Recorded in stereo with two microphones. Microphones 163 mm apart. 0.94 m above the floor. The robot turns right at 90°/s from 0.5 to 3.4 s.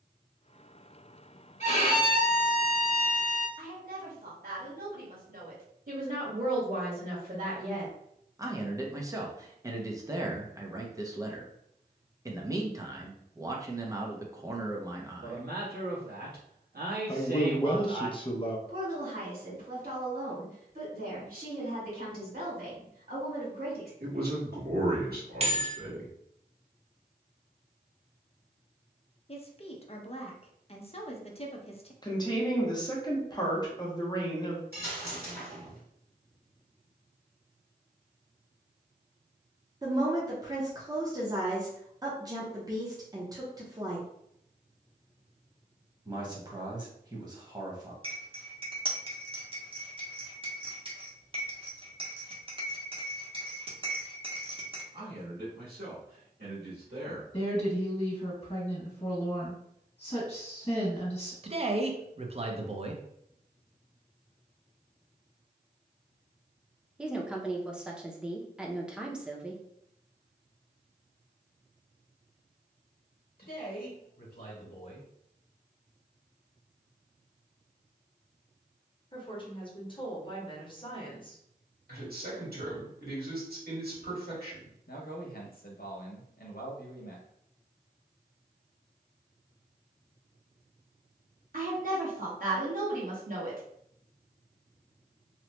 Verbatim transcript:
I have never thought that, and nobody must know it. It was not world wise enough for that yet. I entered it myself, and it is there I write this letter. In the meantime, watching them out of the corner of my For the eye. matter of that, I And say where what was I Chitsulo? Poor little Hyacinth, left all alone. But there, she had had the Countess Belvane, a woman of great ex- It was a glorious August day. His feet are black, and so is the tip of his tail. Containing the second part of the reign of The moment the prince closed his eyes, up jumped the beast and took to flight. My surprise, he was horrified. I entered it myself, and it is there. There did he leave her pregnant and forlorn. Such sin unto such. Today, replied the boy. He's no company for such as thee, at no time, Sylvie. Today, replied the boy. Her fortune has been told by men of science. At its second term, it exists in its perfection. Now go we hence, said Balin, and well be we met. I have never thought that, and nobody must know it.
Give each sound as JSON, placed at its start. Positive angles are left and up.
{"t": 1.6, "sound": "a violin", "azimuth_deg": 110, "distance_m": 0.9}
{"t": 3.6, "sound": "a woman speaking", "side_deg": -65, "distance_m": 1.4}
{"t": 5.9, "sound": "a woman speaking", "side_deg": -55, "distance_m": 1.3}
{"t": 8.4, "sound": "a man speaking", "side_deg": -20, "distance_m": 0.5}
{"t": 15.2, "sound": "a man speaking", "side_deg": -70, "distance_m": 1.2}
{"t": 17.1, "sound": "a man speaking", "side_deg": 30, "distance_m": 0.5}
{"t": 18.7, "sound": "a woman speaking", "side_deg": -65, "distance_m": 1.9}
{"t": 24.0, "sound": "a man speaking", "side_deg": -75, "distance_m": 1.4}
{"t": 25.4, "sound": "a bell", "side_deg": -40, "distance_m": 0.5}
{"t": 29.3, "sound": "a woman speaking", "side_deg": 40, "distance_m": 0.5}
{"t": 32.0, "sound": "a woman speaking", "side_deg": 25, "distance_m": 0.8}
{"t": 34.7, "sound": "a dropped coin", "side_deg": -70, "distance_m": 1.4}
{"t": 39.8, "sound": "a woman speaking", "side_deg": -25, "distance_m": 0.6}
{"t": 46.0, "sound": "a man speaking", "side_deg": -25, "distance_m": 1.1}
{"t": 48.0, "sound": "cutlery clinking", "side_deg": -35, "distance_m": 0.7}
{"t": 54.9, "sound": "a man speaking", "side_deg": -75, "distance_m": 1.5}
{"t": 57.3, "sound": "a woman speaking", "side_deg": 25, "distance_m": 1.4}
{"t": 61.4, "sound": "a man speaking", "side_deg": -40, "distance_m": 0.5}
{"t": 67.0, "sound": "a woman speaking", "side_deg": -5, "distance_m": 0.5}
{"t": 73.4, "sound": "a man speaking", "side_deg": 65, "distance_m": 0.9}
{"t": 79.1, "sound": "a woman speaking", "side_deg": 30, "distance_m": 0.9}
{"t": 81.9, "sound": "a man speaking", "side_deg": -75, "distance_m": 1.8}
{"t": 84.9, "sound": "a man speaking", "side_deg": 65, "distance_m": 0.8}
{"t": 91.5, "sound": "a woman speaking", "side_deg": -60, "distance_m": 1.2}